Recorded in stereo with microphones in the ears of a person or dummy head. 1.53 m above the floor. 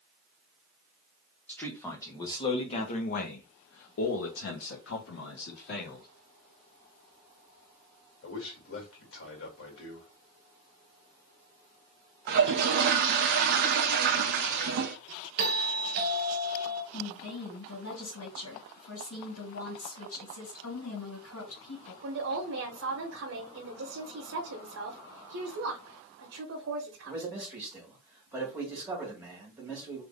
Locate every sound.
1.5 s a man speaking: 10° left (ahead or behind), 1.3 m; by 6.1 s 60° left (ahead or behind), 1.7 m
8.2 s a man speaking: 80° left, 2 m
12.3 s a toilet flushing: 60° right (ahead or behind), 0.6 m
15.4 s a doorbell: 45° right (ahead or behind), 0.8 m
16.9 s a woman speaking: 85° left, 2.5 m
22.0 s a woman speaking: 75° right (ahead or behind), 1.1 m
27.1 s a man speaking: 10° right (ahead or behind), 1.5 m